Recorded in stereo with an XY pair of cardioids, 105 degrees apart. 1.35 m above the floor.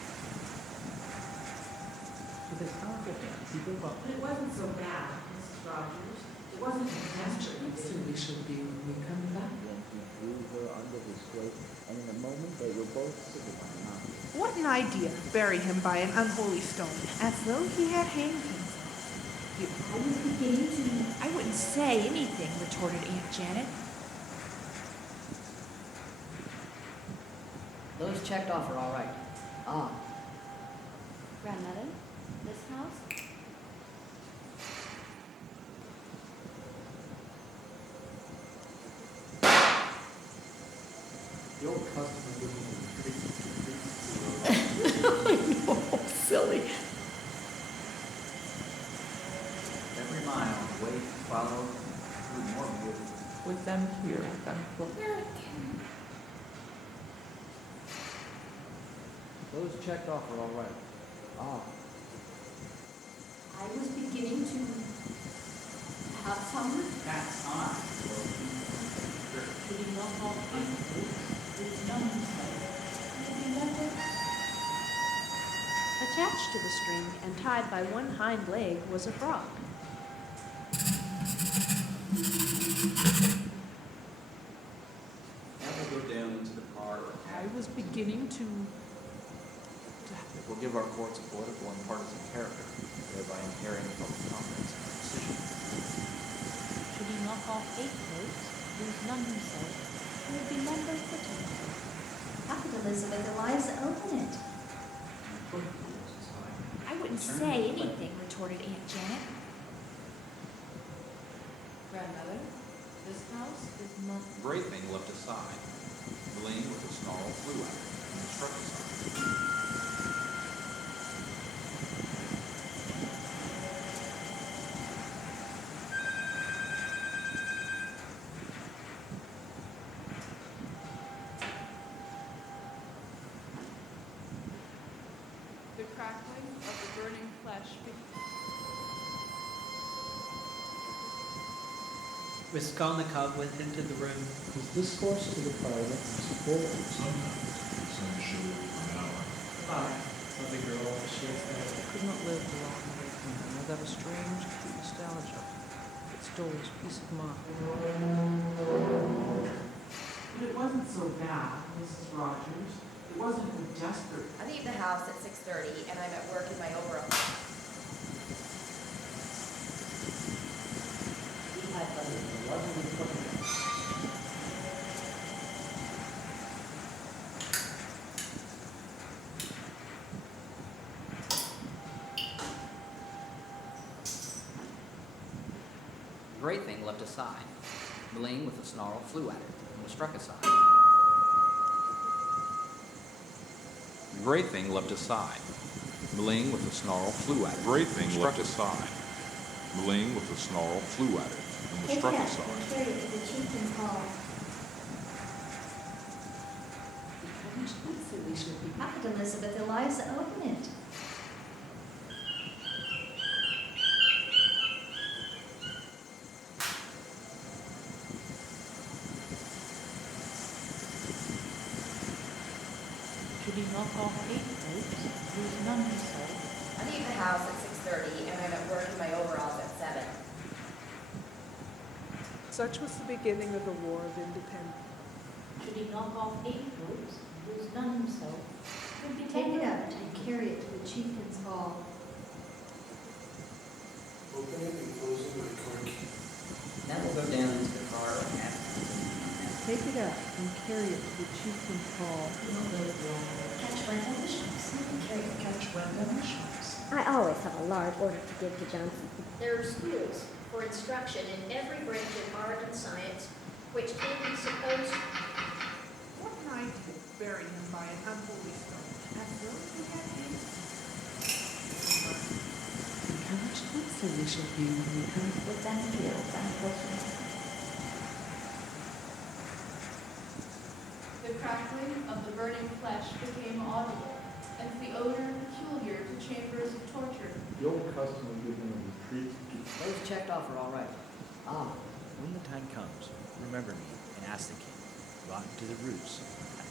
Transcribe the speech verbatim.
So they sound different. People go, but it wasn't so bad, Missus Rogers. It wasn't a catastrophe. So we should be when we come back. We were under his weight, and in a moment they were both sitting on the mountain. What an idea! Bury him by an unholy stone, as though he had hanged himself. I was beginning to... I wouldn't say anything, retorted Aunt Janet. Those checked off are all right. Ah. Grandmother, this house? The old customer didn't even know, silly. Every mile, wait, follow, through more woods. With them here, with them here. Those checked off are all right. Ah. I was beginning to have some. That's on. Putting off all people. It's numbers. Attached to the string and tied by one hind leg was a frog. I will go down into the car. I was beginning to. It will give our courts a political and partisan character, thereby impairing public confidence in our decision. Should he knock off eight votes, lose none himself, he would be member for ten. How could Elizabeth Eliza open it? I wouldn't say anything, retorted Aunt Janet. Grandmother, this house is not... Braithwaite left aside. Blaine with a snarl flew at her and struck his arm. The crackling of the burning flesh. Raskolnikov went into the room. His discourse to the private and support. Sometimes, some show an hour. Bye, said the girl as she said. I could not live to walk away from him without a strange nostalgia that stole his peace of mind. But it wasn't so bad, Missus Rogers. It wasn't a desperate. I leave the house at six thirty, and I'm at work in my overall. He had money. It wasn't important. Braithwaite left aside. Blaine with a snarl flew at her and was struck aside. Braithwaite leapt aside. Blaine with a snarl flew at it. Braithwaite leapt aside. Blaine with a snarl flew at it and was struck aside. The chieftain's hall. We should be. How could Elizabeth Eliza open it? Should he knock off eight votes, lose none himself? I leave the house at six thirty, and I'm at work in my overalls at seven. Such was the beginning of the War of Independence. Should he knock off eight votes, lose none himself? Would be take it out and carry it to the chieftain's hall. Opening and closing my car key. That will go down into the car after. Take it out and carry it to the chieftain's hall. Catch my initials. Carry it, catch my initials. I always have a large order to give to Johnson. There are schools for instruction in every branch of art and science, which can be supposed. What an idea! Bury him by an unholy stone. As though he had him. How much closer we shall be when we come with them fields and closer. The crackling of the burning flesh became audible, and the odor peculiar to chambers of torture. The old custom of giving a retreat. Those checked off are all right. Ah. When the time comes, remember me and ask the king. Go out into the roofs.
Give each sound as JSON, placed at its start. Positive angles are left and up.
{"t": 2.5, "sound": "a man speaking", "azimuth_deg": -30, "distance_m": 0.9}
{"t": 4.0, "sound": "a woman speaking", "azimuth_deg": -55, "distance_m": 3.0}
{"t": 6.9, "sound": "a woman speaking", "azimuth_deg": 30, "distance_m": 2.0}
{"t": 9.6, "sound": "a man speaking", "azimuth_deg": -65, "distance_m": 0.5}
{"t": 14.3, "sound": "a woman speaking", "azimuth_deg": 45, "distance_m": 0.7}
{"t": 19.8, "sound": "a woman speaking", "azimuth_deg": 20, "distance_m": 2.0}
{"t": 21.2, "sound": "a woman speaking", "azimuth_deg": -35, "distance_m": 0.7}
{"t": 28.0, "sound": "a man speaking", "azimuth_deg": 20, "distance_m": 1.6}
{"t": 31.4, "sound": "a woman speaking", "azimuth_deg": -15, "distance_m": 0.6}
{"t": 33.1, "sound": "a finger snap", "azimuth_deg": 15, "distance_m": 1.1}
{"t": 39.4, "sound": "a gunshot", "azimuth_deg": -25, "distance_m": 1.4}
{"t": 41.6, "sound": "a man speaking", "azimuth_deg": -5, "distance_m": 3.0}
{"t": 44.4, "sound": "a giggle", "azimuth_deg": 10, "distance_m": 0.8}
{"t": 49.8, "sound": "a man speaking", "azimuth_deg": 10, "distance_m": 1.8}
{"t": 53.5, "sound": "a woman speaking", "azimuth_deg": -15, "distance_m": 1.1}
{"t": 55.0, "sound": "a child speaking", "azimuth_deg": 0, "distance_m": 2.5}
{"t": 59.5, "sound": "a man speaking", "azimuth_deg": 45, "distance_m": 0.8}
{"t": 63.5, "sound": "a woman speaking", "azimuth_deg": 20, "distance_m": 2.5}
{"t": 67.0, "sound": "a man speaking", "azimuth_deg": 0, "distance_m": 4.0}
{"t": 69.6, "sound": "a woman speaking", "azimuth_deg": -35, "distance_m": 4.0}
{"t": 74.0, "sound": "a violin", "azimuth_deg": -35, "distance_m": 1.5}
{"t": 76.0, "sound": "a woman speaking", "azimuth_deg": 60, "distance_m": 0.7}
{"t": 80.7, "sound": "writing", "azimuth_deg": 0, "distance_m": 0.7}
{"t": 85.6, "sound": "a man speaking", "azimuth_deg": -45, "distance_m": 3.5}
{"t": 87.2, "sound": "a woman speaking", "azimuth_deg": 10, "distance_m": 0.6}
{"t": 90.3, "sound": "a man speaking", "azimuth_deg": 10, "distance_m": 1.1}
{"t": 96.9, "sound": "a woman speaking", "azimuth_deg": -10, "distance_m": 0.7}
{"t": 102.5, "sound": "a woman speaking", "azimuth_deg": 20, "distance_m": 2.5}
{"t": 105.2, "sound": "a man speaking", "azimuth_deg": -25, "distance_m": 3.5}
{"t": 106.9, "sound": "a woman speaking", "azimuth_deg": 50, "distance_m": 1.1}
{"t": 111.9, "sound": "a woman speaking", "azimuth_deg": 45, "distance_m": 1.1}
{"t": 114.3, "sound": "a man speaking", "azimuth_deg": -65, "distance_m": 1.1}
{"t": 119.2, "sound": "a guitar", "azimuth_deg": 10, "distance_m": 4.0}
{"t": 125.9, "sound": "a phone ringing", "azimuth_deg": 55, "distance_m": 1.5}
{"t": 131.4, "sound": "a cupboard door", "azimuth_deg": -50, "distance_m": 2.5}
{"t": 135.8, "sound": "a woman speaking", "azimuth_deg": 60, "distance_m": 1.0}
{"t": 138.1, "sound": "a violin", "azimuth_deg": -55, "distance_m": 1.3}
{"t": 142.5, "sound": "a man speaking", "azimuth_deg": -60, "distance_m": 1.0}
{"t": 144.5, "sound": "a man speaking", "azimuth_deg": -25, "distance_m": 0.8}
{"t": 146.9, "sound": "a man speaking", "azimuth_deg": -45, "distance_m": 4.5}
{"t": 149.6, "sound": "a man speaking", "azimuth_deg": 20, "distance_m": 3.5}
{"t": 151.8, "sound": "a woman speaking", "azimuth_deg": 5, "distance_m": 0.6}
{"t": 157.4, "sound": "a squeak", "azimuth_deg": -40, "distance_m": 4.0}
{"t": 160.3, "sound": "a woman speaking", "azimuth_deg": -60, "distance_m": 3.0}
{"t": 164.4, "sound": "a woman speaking", "azimuth_deg": -50, "distance_m": 1.6}
{"t": 167.1, "sound": "a clap", "azimuth_deg": 65, "distance_m": 1.7}
{"t": 171.5, "sound": "a man speaking", "azimuth_deg": -20, "distance_m": 3.5}
{"t": 173.4, "sound": "a squeak", "azimuth_deg": -55, "distance_m": 1.9}
{"t": 177.4, "sound": "crushing", "azimuth_deg": -5, "distance_m": 3.5}
{"t": 182.4, "sound": "keys jangling", "azimuth_deg": -35, "distance_m": 3.0}
{"t": 186.3, "sound": "a man speaking", "azimuth_deg": 40, "distance_m": 0.9}
{"t": 190.4, "sound": "a guitar", "azimuth_deg": -45, "distance_m": 4.0}
{"t": 194.1, "sound": "a man speaking", "azimuth_deg": 20, "distance_m": 0.6}
{"t": 197.5, "sound": "a man speaking", "azimuth_deg": -35, "distance_m": 0.5}
{"t": 201.8, "sound": "a woman speaking", "azimuth_deg": -15, "distance_m": 3.0}
{"t": 207.2, "sound": "a woman speaking", "azimuth_deg": 20, "distance_m": 2.5}
{"t": 208.8, "sound": "a woman speaking", "azimuth_deg": -50, "distance_m": 1.9}
{"t": 212.1, "sound": "a bird", "azimuth_deg": -35, "distance_m": 2.5}
{"t": 216.6, "sound": "a clap", "azimuth_deg": -25, "distance_m": 2.5}
{"t": 223.4, "sound": "a woman speaking", "azimuth_deg": -65, "distance_m": 1.0}
{"t": 226.8, "sound": "a woman speaking", "azimuth_deg": 0, "distance_m": 3.0}
{"t": 232.5, "sound": "a woman speaking", "azimuth_deg": 35, "distance_m": 0.5}
{"t": 235.6, "sound": "a woman speaking", "azimuth_deg": -25, "distance_m": 4.0}
{"t": 239.3, "sound": "a woman speaking", "azimuth_deg": -30, "distance_m": 3.0}
{"t": 244.3, "sound": "keys jangling", "azimuth_deg": -5, "distance_m": 3.0}
{"t": 246.9, "sound": "a man speaking", "azimuth_deg": 70, "distance_m": 1.9}
{"t": 249.6, "sound": "a woman speaking", "azimuth_deg": -15, "distance_m": 0.6}
{"t": 252.3, "sound": "a woman speaking", "azimuth_deg": -70, "distance_m": 2.5}
{"t": 253.6, "sound": "a woman speaking", "azimuth_deg": -45, "distance_m": 4.0}
{"t": 255.4, "sound": "a woman speaking", "azimuth_deg": -55, "distance_m": 2.0}
{"t": 256.9, "sound": "a woman speaking", "azimuth_deg": 35, "distance_m": 0.5}
{"t": 259.4, "sound": "a woman speaking", "azimuth_deg": -5, "distance_m": 4.0}
{"t": 264.0, "sound": "ticking", "azimuth_deg": -20, "distance_m": 4.5}
{"t": 266.1, "sound": "a woman speaking", "azimuth_deg": -65, "distance_m": 1.3}
{"t": 271.2, "sound": "cutlery clinking", "azimuth_deg": -60, "distance_m": 1.9}
{"t": 273.1, "sound": "a woman speaking", "azimuth_deg": 55, "distance_m": 0.9}
{"t": 275.5, "sound": "a woman speaking", "azimuth_deg": 10, "distance_m": 1.2}
{"t": 281.2, "sound": "a woman speaking", "azimuth_deg": -35, "distance_m": 3.5}
{"t": 287.6, "sound": "a man speaking", "azimuth_deg": -15, "distance_m": 1.5}
{"t": 289.8, "sound": "a man speaking", "azimuth_deg": 55, "distance_m": 1.5}
{"t": 292.2, "sound": "a man speaking", "azimuth_deg": -45, "distance_m": 0.5}